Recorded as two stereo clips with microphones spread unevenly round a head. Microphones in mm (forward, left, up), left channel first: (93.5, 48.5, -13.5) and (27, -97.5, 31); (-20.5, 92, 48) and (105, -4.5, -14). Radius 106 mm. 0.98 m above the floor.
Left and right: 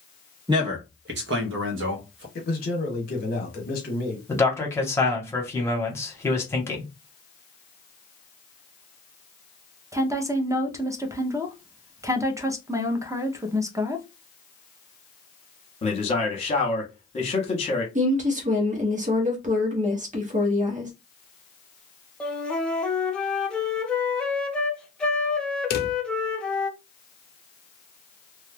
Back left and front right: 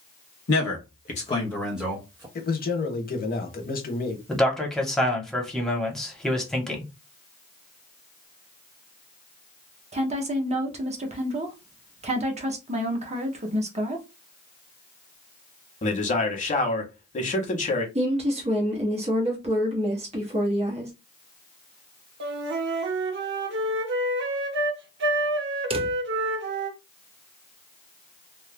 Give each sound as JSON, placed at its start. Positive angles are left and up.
{"t": 0.5, "sound": "a man speaking", "azimuth_deg": 170, "distance_m": 0.9}
{"t": 2.4, "sound": "a man speaking", "azimuth_deg": 100, "distance_m": 0.9}
{"t": 4.3, "sound": "a man speaking", "azimuth_deg": 25, "distance_m": 1.0}
{"t": 9.9, "sound": "a woman speaking", "azimuth_deg": -35, "distance_m": 0.8}
{"t": 15.8, "sound": "a man speaking", "azimuth_deg": 90, "distance_m": 1.0}
{"t": 17.9, "sound": "a woman speaking", "azimuth_deg": -65, "distance_m": 0.9}
{"t": 22.2, "sound": "a flute", "azimuth_deg": -20, "distance_m": 0.7}
{"t": 25.7, "sound": "a drawer", "azimuth_deg": 30, "distance_m": 0.6}